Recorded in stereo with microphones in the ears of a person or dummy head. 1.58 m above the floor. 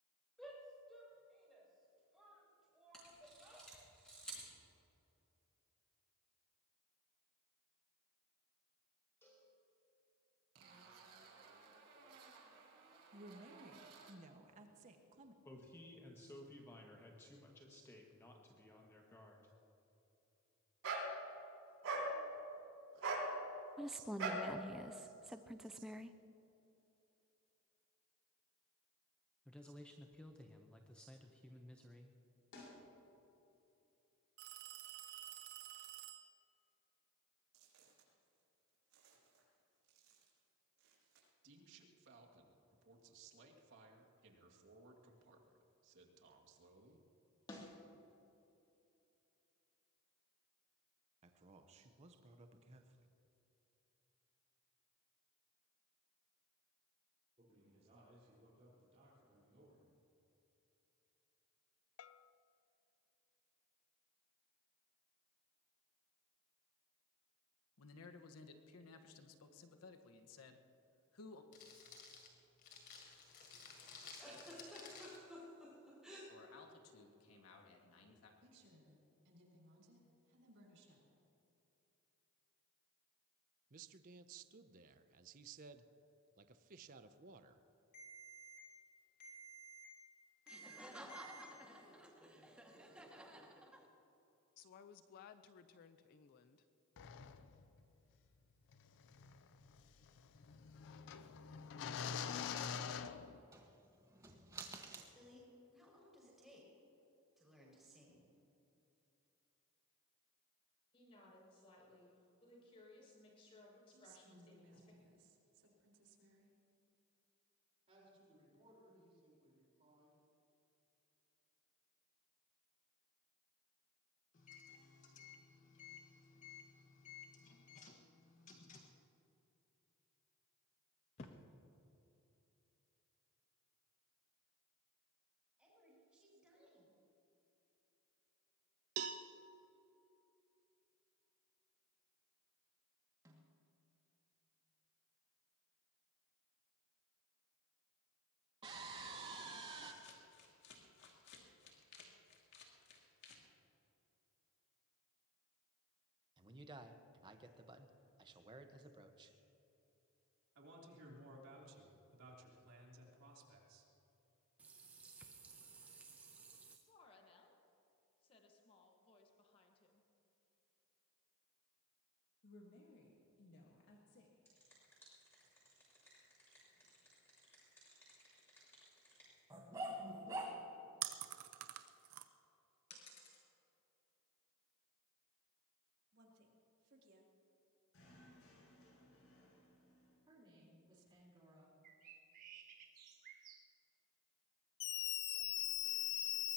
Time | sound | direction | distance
0.4 | a shout | 5° left (ahead or behind) | 7 m
2.9 | a camera shutter | 5° left (ahead or behind) | 5 m
9.2 | a cowbell | 10° left (ahead or behind) | 3 m
10.6 | a zipper | 50° right (ahead or behind) | 2.5 m
13.1 | a woman speaking | 40° right (ahead or behind) | 1.5 m
15.4 | a man speaking | 15° left (ahead or behind) | 1.9 m
20.8 | a dog barking | 75° right (ahead or behind) | 4.5 m
23.8 | a woman speaking | 5° right (ahead or behind) | 0.5 m
29.4 | a man speaking | 5° left (ahead or behind) | 0.8 m
32.5 | a snare drum | 75° left (ahead or behind) | 6.5 m
34.4 | a phone ringing | 55° right (ahead or behind) | 1.1 m
37.5 | footsteps | 75° right (ahead or behind) | 6 m
41.4 | a man speaking | 70° right (ahead or behind) | 2.5 m
47.5 | a snare drum | 20° left (ahead or behind) | 2.5 m
51.2 | a man speaking | 35° right (ahead or behind) | 1.0 m
57.4 | a man speaking | 35° right (ahead or behind) | 4.5 m
62.0 | a bell | 80° left | 0.5 m
67.8 | a man speaking | 80° left | 1.4 m
71.5 | crumpling | 50° left (ahead or behind) | 2.5 m
74.2 | a giggle | centre (ahead or behind) | 6.5 m
76.3 | a man speaking | 85° left | 2.5 m
78.4 | a woman speaking | 70° right (ahead or behind) | 6.5 m
83.7 | a man speaking | 45° right (ahead or behind) | 0.7 m
87.9 | a ringtone | 55° left (ahead or behind) | 4 m
90.5 | laughter | 5° right (ahead or behind) | 2.0 m
94.6 | a woman speaking | 45° left (ahead or behind) | 0.7 m
97.0 | a sliding door | 60° left (ahead or behind) | 0.8 m
103.5 | a cupboard door | 15° right (ahead or behind) | 1.5 m
105.2 | a woman speaking | centre (ahead or behind) | 6 m
110.9 | a woman speaking | 35° left (ahead or behind) | 6.5 m
113.9 | a woman speaking | 85° right | 5 m
117.9 | a man speaking | 30° right (ahead or behind) | 4.5 m
124.3 | a microwave | 40° left (ahead or behind) | 1.6 m
131.2 | a thud | 30° left (ahead or behind) | 1.0 m
135.6 | a woman speaking | 5° right (ahead or behind) | 6 m
139.0 | a cowbell | 35° right (ahead or behind) | 0.6 m
143.2 | a snare drum | 20° right (ahead or behind) | 2 m
148.6 | a scream | 25° right (ahead or behind) | 2.0 m
150.0 | crumpling | 60° left (ahead or behind) | 2.5 m
156.4 | a man speaking | 25° right (ahead or behind) | 1.2 m
160.6 | a man speaking | 75° right (ahead or behind) | 3.5 m
164.6 | a running tap | 5° right (ahead or behind) | 0.7 m
166.9 | a woman speaking | 30° left (ahead or behind) | 1.5 m
172.4 | a woman speaking | 60° left (ahead or behind) | 1.6 m
174.4 | a finger snap | 10° left (ahead or behind) | 6 m
179.5 | a dog barking | 20° right (ahead or behind) | 2.5 m
181.0 | chewing | 45° right (ahead or behind) | 0.6 m
182.9 | a dropped coin | 30° left (ahead or behind) | 2 m
186.1 | a woman speaking | 60° right (ahead or behind) | 3 m
187.9 | knocking | 75° left (ahead or behind) | 7 m
190.3 | a woman speaking | 25° right (ahead or behind) | 4 m
191.8 | a bird | 45° right (ahead or behind) | 1.7 m
194.8 | a scream | 60° left (ahead or behind) | 1.4 m